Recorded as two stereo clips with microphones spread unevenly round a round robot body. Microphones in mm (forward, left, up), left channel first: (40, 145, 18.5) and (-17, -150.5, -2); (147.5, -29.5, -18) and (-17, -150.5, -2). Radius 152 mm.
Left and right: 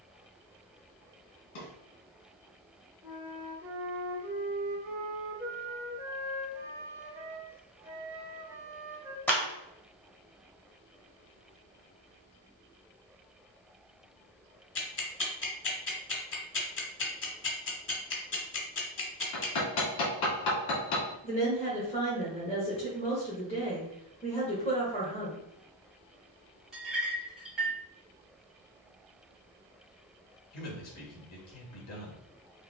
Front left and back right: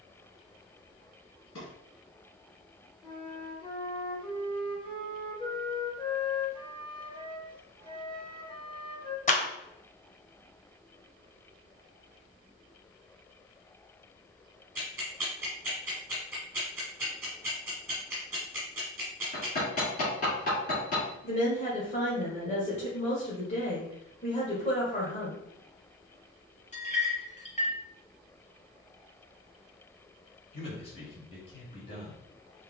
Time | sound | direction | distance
1.6 | a drawer | 80° left | 2 m
3.0 | a flute | 20° right | 1.2 m
9.3 | a clap | 5° right | 1.2 m
14.8 | ticking | 130° left | 1.1 m
19.3 | hammering | 100° left | 2.5 m
21.2 | a woman speaking | 10° left | 1.4 m
26.7 | a clink | 15° right | 1.8 m
30.5 | a man speaking | 90° left | 1.8 m